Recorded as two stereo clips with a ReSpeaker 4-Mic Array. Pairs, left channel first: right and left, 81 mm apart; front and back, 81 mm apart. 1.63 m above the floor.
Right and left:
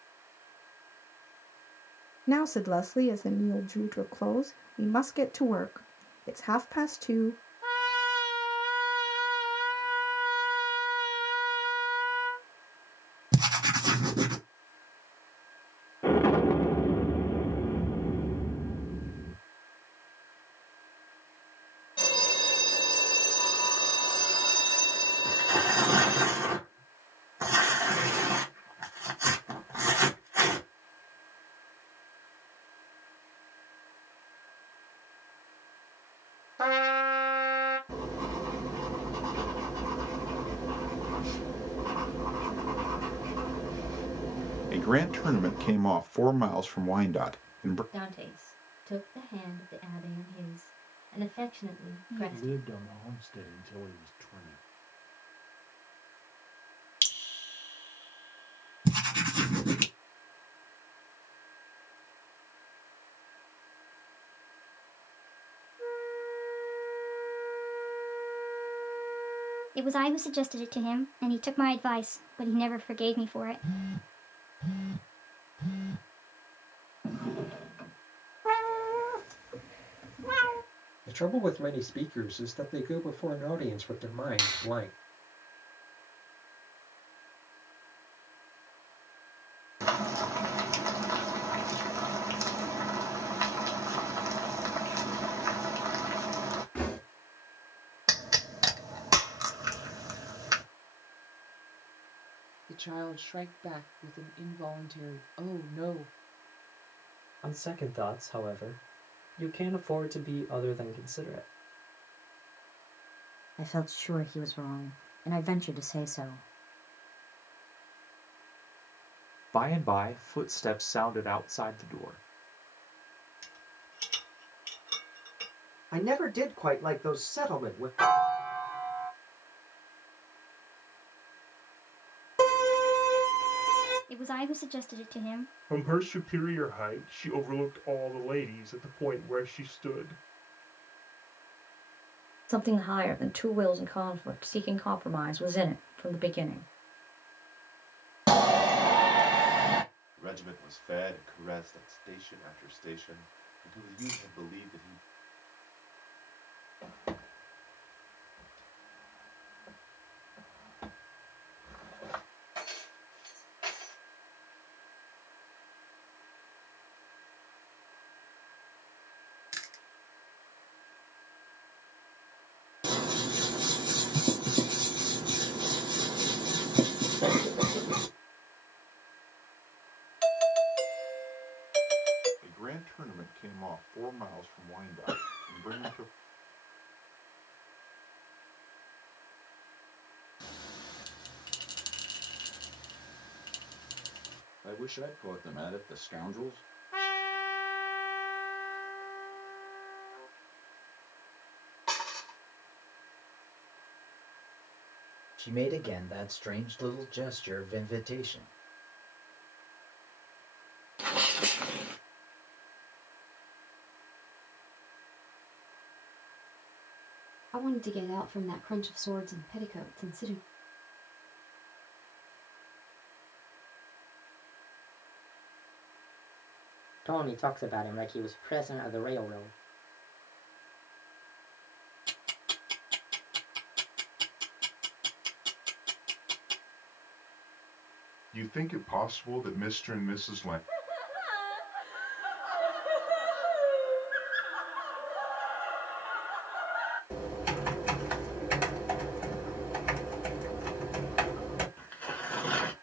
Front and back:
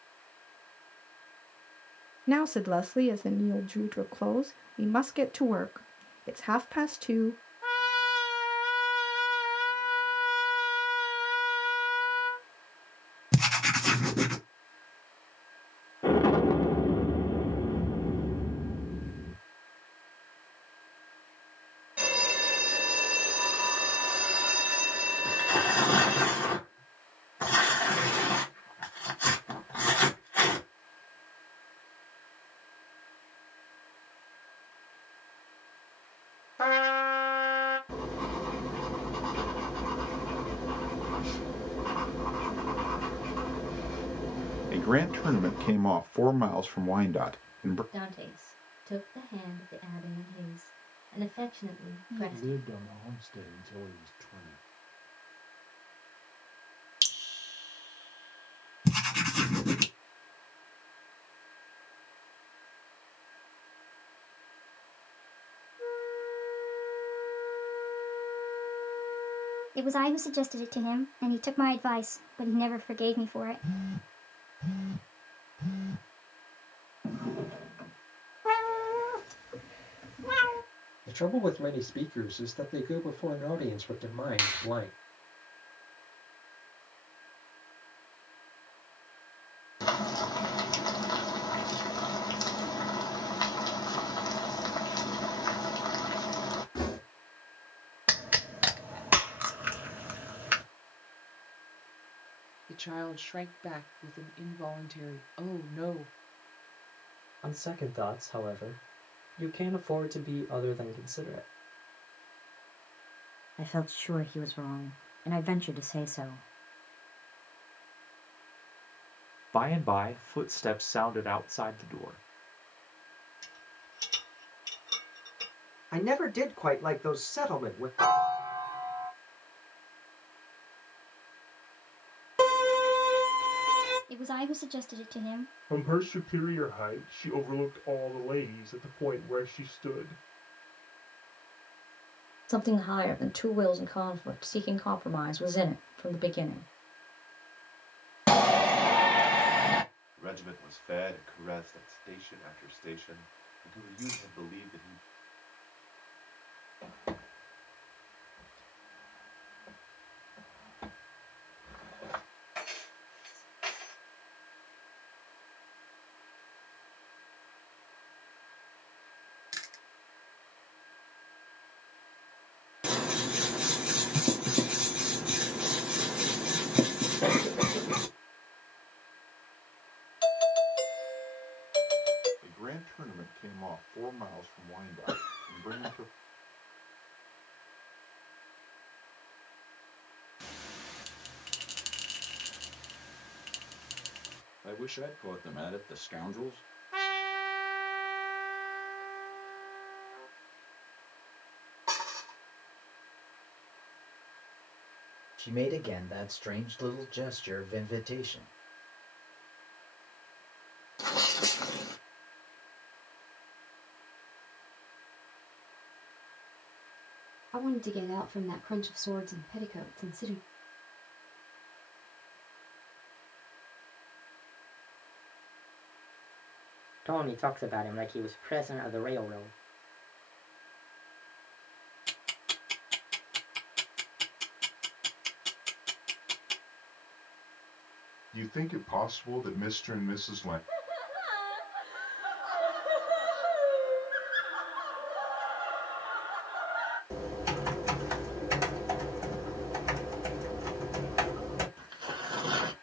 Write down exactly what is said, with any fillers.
"Now," said Leslie as the meal drew to a close, "we must get to work. It's half past two." A grand tournament came off four miles from Wyandotte. In Br Dantes took the hand of the abbé in his, and affectionately pressed it. He lived on the homestead until he was twenty. It was I who suggested it to him, and he took my advice, but he never forgave me for it. The trouble with many speakers is that they go before an audience with their mind blank. The child shrank back with an involuntary, "Oh, no." On second thoughts, however, you can't afford to be other than considerate. I felt sure he was wrong, and I ventured to say so. By and by, footsteps sounded outside the door. I never did quite like those settlement with... It was I who suggested it to him. From her superior height, she overlooked all the ladies at the point where she stood. Something higher than two wills in conflict, seeking compromise, was in it from the beginning. The regiment was fed and caressed at station after station, until the youth had believed that he... tournament came off four miles from Wyandotte and bringing to I wish I'd caught them at it, the scoundrels. She made again that strange little gesture of invitation. I wanted to get out from that crunch of swords and petticoats and sitting. Tony talks about him like he was president of the railroad. You think it possible that Mister and Missus Lang...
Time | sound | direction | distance
2.3 | a woman speaking | 110° right | 0.5 m
7.6 | a trumpet | 95° left | 1.1 m
13.3 | writing | 85° left | 0.6 m
16.0 | an explosion | 40° right | 0.6 m
22.0 | a bell | 105° right | 0.5 m
25.2 | tearing paper | 55° left | 0.8 m
36.6 | a trumpet | 55° left | 0.9 m
37.9 | writing | 85° left | 1.9 m
44.7 | a man speaking | 175° left | 0.5 m
47.9 | a woman speaking | 150° left | 1.5 m
52.1 | a man speaking | 160° right | 0.6 m
57.0 | dripping | 145° right | 0.6 m
58.9 | writing | 90° left | 1.6 m
65.8 | a flute | 25° left | 0.6 m
69.8 | a woman speaking | 155° left | 0.5 m
73.6 | a phone buzzing | 145° left | 1.8 m
77.0 | a drawer | 165° left | 0.8 m
78.5 | a cat meowing | 95° left | 1.3 m
81.1 | a man speaking | 40° right | 0.9 m
84.4 | a finger snap | 110° left | 0.6 m
89.8 | frying | 35° left | 0.5 m
96.8 | knocking | 20° right | 0.7 m
98.1 | a pop | 115° left | 0.6 m
102.7 | a woman speaking | 85° left | 0.8 m
107.4 | a man speaking | 145° left | 1.4 m
113.6 | a woman speaking | 55° right | 0.6 m
119.5 | a man speaking | 55° right | 0.6 m
123.4 | a rattle | 145° left | 1.2 m
125.9 | a man speaking | 85° left | 1.4 m
128.0 | a piano | 165° left | 0.8 m
132.4 | a violin | 105° right | 1.6 m
134.1 | a woman speaking | 165° right | 0.5 m
135.7 | a man speaking | straight ahead | 1.0 m
142.5 | a woman speaking | 25° left | 0.8 m
148.3 | a shout | 75° left | 1.3 m
150.2 | a man speaking | 115° left | 1.3 m
154.0 | a crack | 150° left | 1.6 m
156.8 | a drawer | 135° left | 1.6 m
162.6 | keys jangling | 100° left | 1.6 m
169.5 | chewing | 140° left | 0.5 m
172.8 | scissors | 100° left | 0.5 m
177.2 | a cough | 70° left | 0.9 m
180.2 | a doorbell | 10° right | 1.0 m
182.4 | a man speaking | 155° left | 1.4 m
185.1 | a cough | 135° left | 0.8 m
190.4 | a bell | 90° right | 0.5 m
194.6 | a man speaking | 95° left | 1.1 m
196.9 | a trumpet | 100° right | 0.7 m
201.9 | dishes clattering | straight behind | 1.1 m
205.4 | a man speaking | 140° left | 1.3 m
211.0 | a sneeze | 20° left | 0.8 m
217.5 | a woman speaking | 150° left | 1.4 m
227.1 | a man speaking | 115° right | 0.7 m
232.1 | ticking | 85° left | 0.7 m
238.3 | a man speaking | 20° right | 1.1 m
240.7 | laughter | 155° left | 0.6 m
247.1 | typing on a keyboard | 150° left | 1.8 m
251.8 | tearing paper | 160° right | 0.7 m